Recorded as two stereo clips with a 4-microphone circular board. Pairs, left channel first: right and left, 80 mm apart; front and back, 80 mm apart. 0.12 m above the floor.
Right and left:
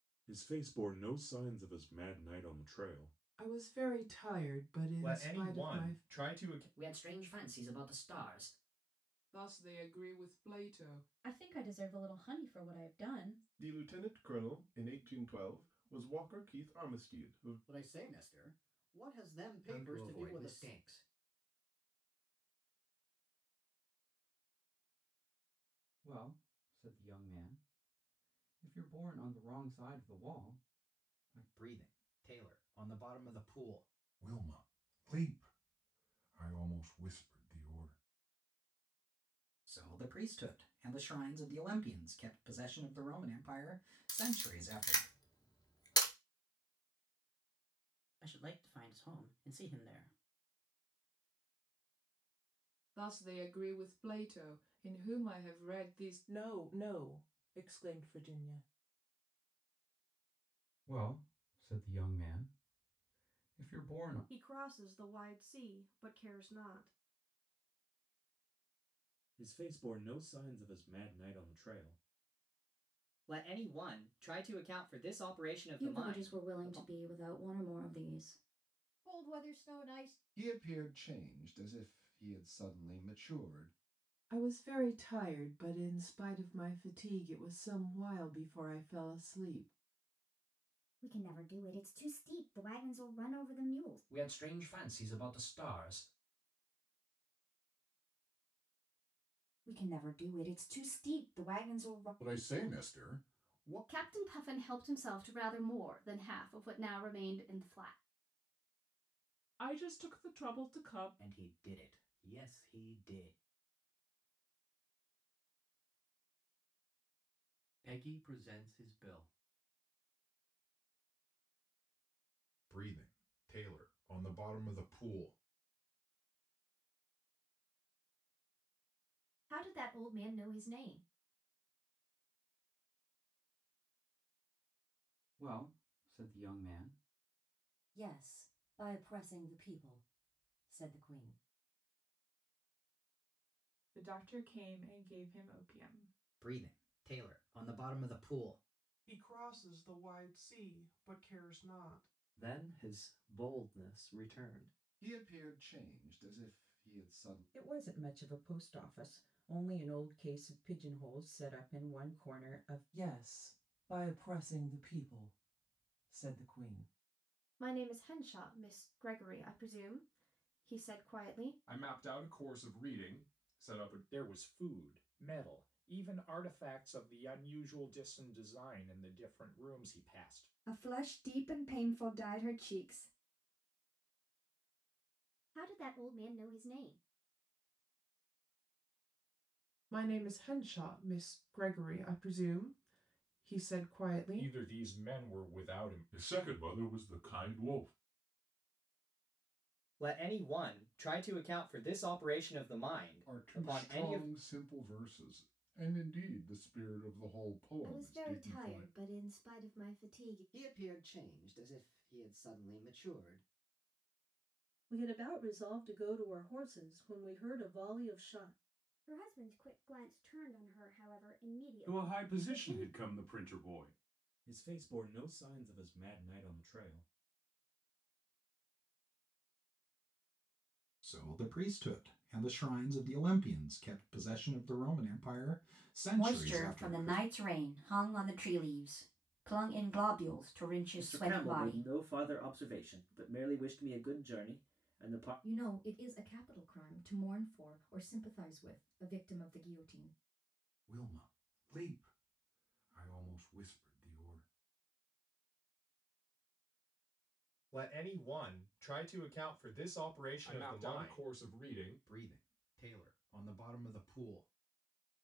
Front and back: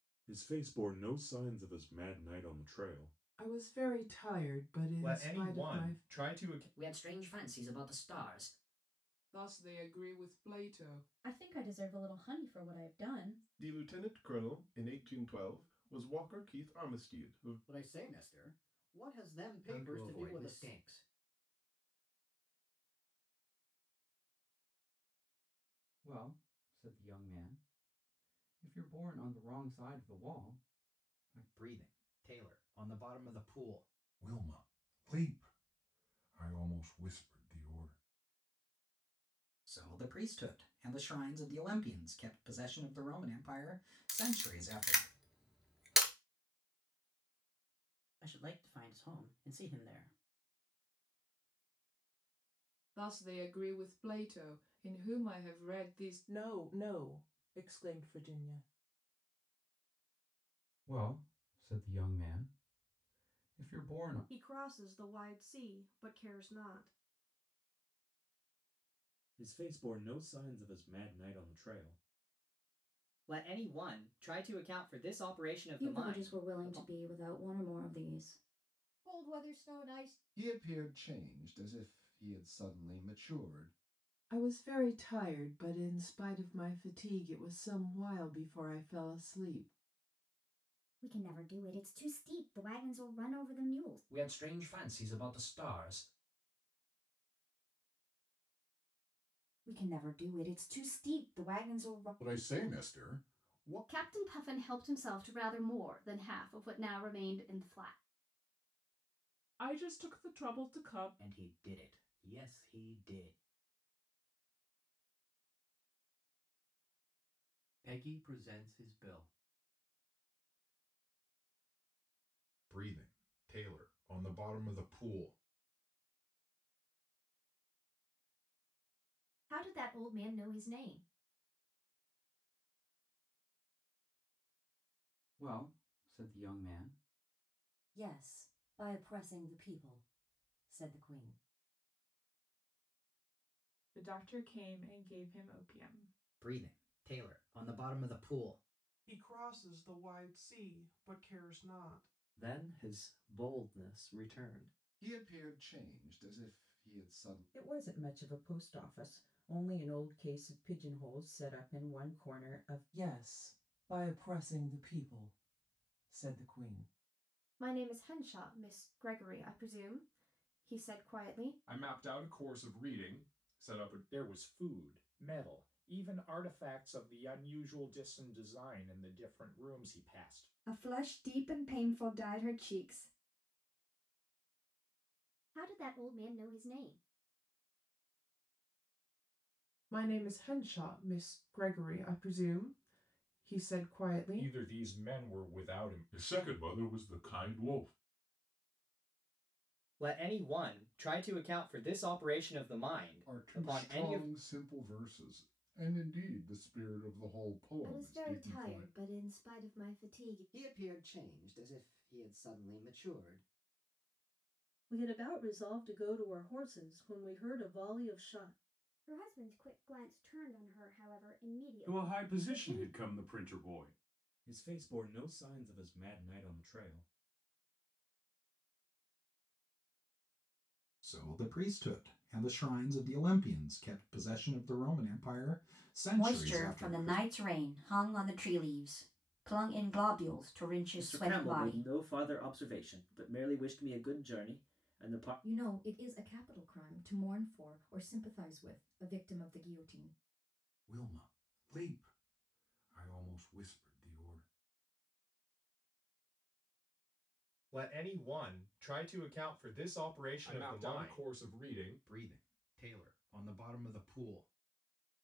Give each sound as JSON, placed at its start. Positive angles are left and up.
{"t": 0.3, "sound": "a man speaking", "azimuth_deg": 180, "distance_m": 1.2}
{"t": 3.4, "sound": "a woman speaking", "azimuth_deg": -5, "distance_m": 1.1}
{"t": 5.0, "sound": "a man speaking", "azimuth_deg": 135, "distance_m": 1.7}
{"t": 6.8, "sound": "a man speaking", "azimuth_deg": 95, "distance_m": 1.3}
{"t": 9.3, "sound": "a woman speaking", "azimuth_deg": 165, "distance_m": 1.5}
{"t": 11.2, "sound": "a woman speaking", "azimuth_deg": -165, "distance_m": 1.8}
{"t": 13.6, "sound": "a man speaking", "azimuth_deg": 90, "distance_m": 1.2}
{"t": 17.7, "sound": "a man speaking", "azimuth_deg": 30, "distance_m": 1.1}
{"t": 19.7, "sound": "a man speaking", "azimuth_deg": 0, "distance_m": 1.1}
{"t": 26.0, "sound": "a man speaking", "azimuth_deg": 115, "distance_m": 1.6}
{"t": 31.6, "sound": "a man speaking", "azimuth_deg": -155, "distance_m": 1.9}
{"t": 34.2, "sound": "a man speaking", "azimuth_deg": 130, "distance_m": 1.6}
{"t": 39.7, "sound": "a man speaking", "azimuth_deg": 85, "distance_m": 1.3}
{"t": 44.1, "sound": "a camera shutter", "azimuth_deg": -95, "distance_m": 0.6}
{"t": 48.2, "sound": "a man speaking", "azimuth_deg": 180, "distance_m": 1.3}
{"t": 53.0, "sound": "a woman speaking", "azimuth_deg": 135, "distance_m": 1.1}
{"t": 56.3, "sound": "a woman speaking", "azimuth_deg": 175, "distance_m": 1.2}
{"t": 60.9, "sound": "a man speaking", "azimuth_deg": -160, "distance_m": 2.5}
{"t": 64.3, "sound": "a woman speaking", "azimuth_deg": 125, "distance_m": 1.1}
{"t": 69.4, "sound": "a man speaking", "azimuth_deg": 155, "distance_m": 1.1}
{"t": 73.3, "sound": "a man speaking", "azimuth_deg": 160, "distance_m": 1.0}
{"t": 75.8, "sound": "a woman speaking", "azimuth_deg": 170, "distance_m": 1.2}
{"t": 79.0, "sound": "a woman speaking", "azimuth_deg": -155, "distance_m": 2.0}
{"t": 80.4, "sound": "a man speaking", "azimuth_deg": -165, "distance_m": 1.8}
{"t": 84.3, "sound": "a woman speaking", "azimuth_deg": 55, "distance_m": 1.5}
{"t": 91.0, "sound": "a woman speaking", "azimuth_deg": -80, "distance_m": 1.3}
{"t": 94.1, "sound": "a man speaking", "azimuth_deg": -160, "distance_m": 2.0}
{"t": 99.7, "sound": "a woman speaking", "azimuth_deg": -135, "distance_m": 2.0}
{"t": 102.2, "sound": "a man speaking", "azimuth_deg": 180, "distance_m": 1.7}
{"t": 103.9, "sound": "a woman speaking", "azimuth_deg": 125, "distance_m": 1.4}
{"t": 109.6, "sound": "a woman speaking", "azimuth_deg": -160, "distance_m": 1.1}
{"t": 111.2, "sound": "a man speaking", "azimuth_deg": -140, "distance_m": 1.8}
{"t": 117.8, "sound": "a man speaking", "azimuth_deg": 180, "distance_m": 1.3}
{"t": 122.7, "sound": "a man speaking", "azimuth_deg": -125, "distance_m": 2.0}
{"t": 129.5, "sound": "a woman speaking", "azimuth_deg": 135, "distance_m": 1.9}
{"t": 135.4, "sound": "a man speaking", "azimuth_deg": 85, "distance_m": 1.4}
{"t": 137.9, "sound": "a woman speaking", "azimuth_deg": -135, "distance_m": 1.9}
{"t": 143.9, "sound": "a woman speaking", "azimuth_deg": 55, "distance_m": 1.1}
{"t": 146.4, "sound": "a man speaking", "azimuth_deg": 170, "distance_m": 1.7}
{"t": 149.1, "sound": "a woman speaking", "azimuth_deg": -150, "distance_m": 2.5}
{"t": 152.4, "sound": "a man speaking", "azimuth_deg": -100, "distance_m": 1.9}
{"t": 155.0, "sound": "a man speaking", "azimuth_deg": 80, "distance_m": 1.4}
{"t": 157.5, "sound": "a woman speaking", "azimuth_deg": 10, "distance_m": 1.2}
{"t": 162.9, "sound": "a woman speaking", "azimuth_deg": -160, "distance_m": 1.8}
{"t": 167.6, "sound": "a woman speaking", "azimuth_deg": -150, "distance_m": 1.2}
{"t": 171.7, "sound": "a man speaking", "azimuth_deg": -130, "distance_m": 1.8}
{"t": 174.1, "sound": "a man speaking", "azimuth_deg": -140, "distance_m": 1.8}
{"t": 180.7, "sound": "a woman speaking", "azimuth_deg": -110, "distance_m": 1.4}
{"t": 185.6, "sound": "a woman speaking", "azimuth_deg": -170, "distance_m": 1.1}
{"t": 189.9, "sound": "a woman speaking", "azimuth_deg": -5, "distance_m": 1.6}
{"t": 194.4, "sound": "a man speaking", "azimuth_deg": 170, "distance_m": 1.9}
{"t": 196.1, "sound": "a man speaking", "azimuth_deg": 70, "distance_m": 1.2}
{"t": 200.0, "sound": "a man speaking", "azimuth_deg": -125, "distance_m": 1.3}
{"t": 203.3, "sound": "a man speaking", "azimuth_deg": -155, "distance_m": 2.0}
{"t": 207.8, "sound": "a woman speaking", "azimuth_deg": 155, "distance_m": 1.7}
{"t": 210.5, "sound": "a man speaking", "azimuth_deg": -155, "distance_m": 1.6}
{"t": 214.9, "sound": "a woman speaking", "azimuth_deg": 60, "distance_m": 1.2}
{"t": 219.1, "sound": "a woman speaking", "azimuth_deg": 155, "distance_m": 1.1}
{"t": 221.9, "sound": "a man speaking", "azimuth_deg": -140, "distance_m": 1.6}
{"t": 224.5, "sound": "a man speaking", "azimuth_deg": 115, "distance_m": 1.7}
{"t": 231.0, "sound": "a man speaking", "azimuth_deg": -10, "distance_m": 1.2}
{"t": 236.2, "sound": "a woman speaking", "azimuth_deg": 105, "distance_m": 1.6}
{"t": 241.0, "sound": "a man speaking", "azimuth_deg": 85, "distance_m": 1.5}
{"t": 245.4, "sound": "a woman speaking", "azimuth_deg": -155, "distance_m": 2.0}
{"t": 250.9, "sound": "a man speaking", "azimuth_deg": 100, "distance_m": 1.2}
{"t": 257.7, "sound": "a man speaking", "azimuth_deg": -120, "distance_m": 2.0}
{"t": 260.4, "sound": "a man speaking", "azimuth_deg": -135, "distance_m": 2.0}
{"t": 262.1, "sound": "a man speaking", "azimuth_deg": -105, "distance_m": 2.0}